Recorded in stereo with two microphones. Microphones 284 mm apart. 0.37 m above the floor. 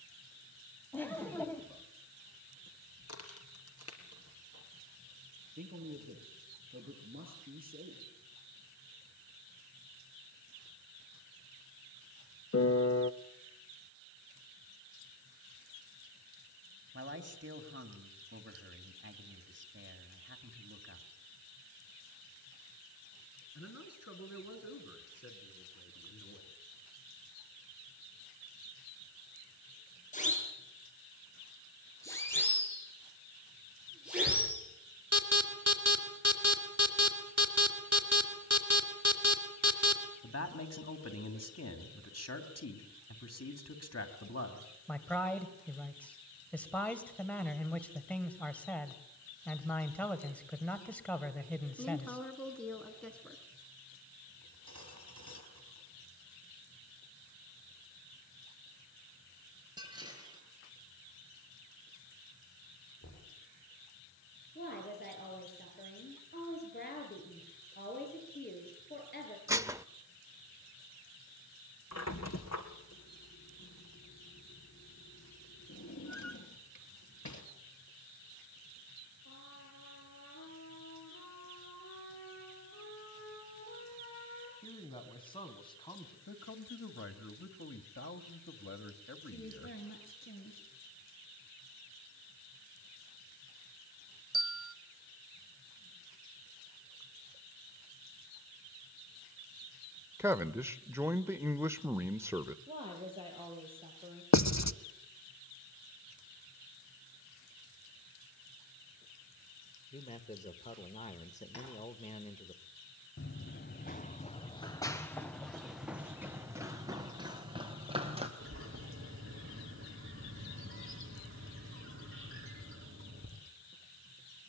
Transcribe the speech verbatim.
Think on your feet. The book must be safe. While I still hung over her in agony of despair, I happened to look up. And a nice trouble there was over it, said the old lady, annoyed. The bat makes an opening in the skin with its sharp teeth and proceeds to extract the blood. My pride, he writes, despised the manner in which the things are said, and my intelligence could not discover the hidden sense. An intolerable deal of guesswork. Why was I always suffering, always browbeaten, always accused, forever punished? Hearing that my son was come to, had come to the writer literally thousands of letters every year. He is very much changed. Cavendish joined the English Marine Service. Why was I always suffering? New methods of puddling iron sent many old men into the...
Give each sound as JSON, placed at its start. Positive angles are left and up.
{"t": 0.9, "sound": "laughter", "side_deg": 5, "distance_m": 2.5}
{"t": 3.0, "sound": "a crack", "side_deg": 55, "distance_m": 3.5}
{"t": 5.6, "sound": "a man speaking", "side_deg": -30, "distance_m": 8.5}
{"t": 12.5, "sound": "a piano", "side_deg": 50, "distance_m": 0.7}
{"t": 16.9, "sound": "a man speaking", "side_deg": -40, "distance_m": 3.0}
{"t": 23.6, "sound": "a man speaking", "side_deg": 55, "distance_m": 4.5}
{"t": 30.1, "sound": "a siren", "side_deg": 25, "distance_m": 7.0}
{"t": 35.1, "sound": "an alarm", "side_deg": -60, "distance_m": 3.0}
{"t": 40.2, "sound": "a man speaking", "side_deg": 60, "distance_m": 3.0}
{"t": 44.9, "sound": "a man speaking", "side_deg": 5, "distance_m": 2.0}
{"t": 51.8, "sound": "a woman speaking", "side_deg": 5, "distance_m": 3.5}
{"t": 54.4, "sound": "cutlery clinking", "side_deg": -65, "distance_m": 4.5}
{"t": 59.8, "sound": "dishes clattering", "side_deg": -15, "distance_m": 5.0}
{"t": 63.0, "sound": "knocking", "side_deg": 75, "distance_m": 10.0}
{"t": 64.5, "sound": "a woman speaking", "side_deg": 35, "distance_m": 9.0}
{"t": 69.5, "sound": "dishes clattering", "side_deg": -10, "distance_m": 0.7}
{"t": 71.9, "sound": "a squeak", "side_deg": 65, "distance_m": 3.0}
{"t": 75.7, "sound": "a drawer", "side_deg": 80, "distance_m": 3.0}
{"t": 79.2, "sound": "a trumpet", "side_deg": 55, "distance_m": 7.5}
{"t": 84.6, "sound": "a man speaking", "side_deg": 20, "distance_m": 3.5}
{"t": 86.3, "sound": "a man speaking", "side_deg": 50, "distance_m": 1.9}
{"t": 89.2, "sound": "a woman speaking", "side_deg": 45, "distance_m": 3.0}
{"t": 94.3, "sound": "a bell", "side_deg": -50, "distance_m": 0.6}
{"t": 100.2, "sound": "a man speaking", "side_deg": -10, "distance_m": 0.9}
{"t": 102.7, "sound": "a woman speaking", "side_deg": -20, "distance_m": 7.5}
{"t": 104.3, "sound": "writing", "side_deg": 70, "distance_m": 0.7}
{"t": 109.9, "sound": "a man speaking", "side_deg": 25, "distance_m": 1.2}
{"t": 111.5, "sound": "tapping", "side_deg": 55, "distance_m": 9.0}
{"t": 113.2, "sound": "running footsteps", "side_deg": 45, "distance_m": 1.6}
{"t": 118.4, "sound": "a bird", "side_deg": -45, "distance_m": 7.5}